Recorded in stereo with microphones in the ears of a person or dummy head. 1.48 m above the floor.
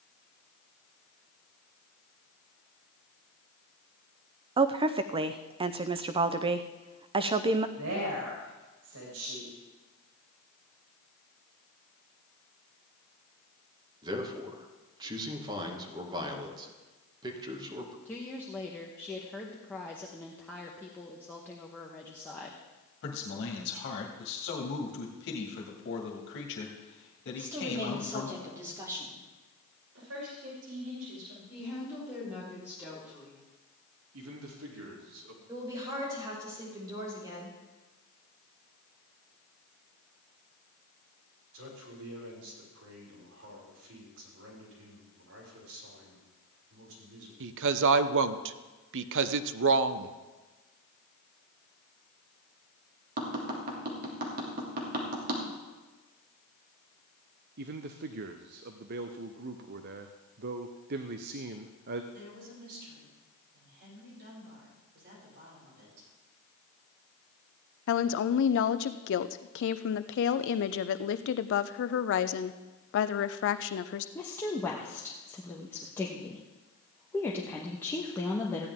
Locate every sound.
4.6 s a woman speaking: 25° right (ahead or behind), 0.5 m
7.8 s a woman speaking: 75° right (ahead or behind), 3 m
14.0 s a man speaking: 25° right (ahead or behind), 2 m
18.1 s a woman speaking: 10° left (ahead or behind), 0.9 m
23.0 s a man speaking: 70° left (ahead or behind), 2 m
27.3 s a woman speaking: 15° right (ahead or behind), 3 m
29.9 s a woman speaking: 75° right (ahead or behind), 5 m
31.5 s a woman speaking: 10° right (ahead or behind), 4 m
34.1 s a man speaking: 80° right, 3 m
35.5 s a woman speaking: 20° right (ahead or behind), 5.5 m
41.5 s a man speaking: 80° right, 6 m
47.4 s a woman speaking: 70° right (ahead or behind), 0.7 m
53.2 s tapping: 50° right (ahead or behind), 2.5 m
57.6 s a man speaking: 55° right (ahead or behind), 0.7 m
62.1 s a woman speaking: 55° right (ahead or behind), 6.5 m
67.9 s a woman speaking: 60° left (ahead or behind), 0.5 m
74.2 s a woman speaking: 15° left (ahead or behind), 1.2 m